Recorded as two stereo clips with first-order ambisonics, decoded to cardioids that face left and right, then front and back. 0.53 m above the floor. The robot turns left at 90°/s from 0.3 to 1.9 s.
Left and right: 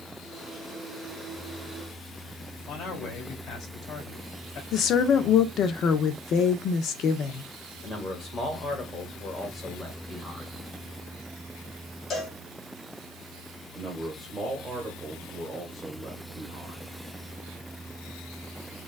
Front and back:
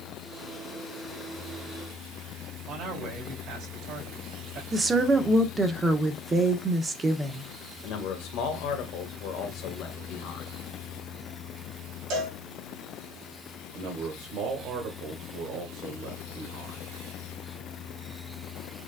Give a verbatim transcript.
On our way, we passed the target. The servant looked at her with vague misgiving. A number of small articles were also left behind. A number of small articles were also left behind.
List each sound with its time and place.
2.7 s a man speaking: 140° left, 3 m
4.7 s a woman speaking: 115° left, 0.7 m
7.8 s a man speaking: 15° left, 1.7 m
12.1 s a cowbell: 160° left, 3.5 m
13.7 s a man speaking: 165° right, 1.2 m